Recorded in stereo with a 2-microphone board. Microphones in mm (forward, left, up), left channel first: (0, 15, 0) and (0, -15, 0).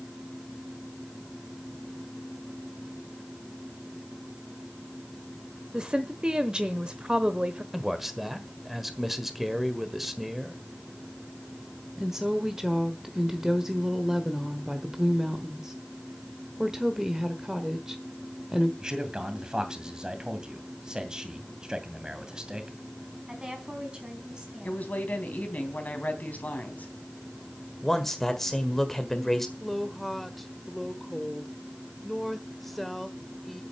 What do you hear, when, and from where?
5.7 s a woman speaking: 30° right (ahead or behind), 0.9 m
7.7 s a man speaking: 5° right (ahead or behind), 1.4 m
12.0 s a woman speaking: 15° right (ahead or behind), 1.3 m
18.8 s a man speaking: 20° right (ahead or behind), 2 m
23.3 s a woman speaking: 30° right (ahead or behind), 3.5 m
24.6 s a woman speaking: 60° left (ahead or behind), 3 m
27.8 s a man speaking: 10° left (ahead or behind), 1.5 m
29.6 s a woman speaking: 5° left (ahead or behind), 1.3 m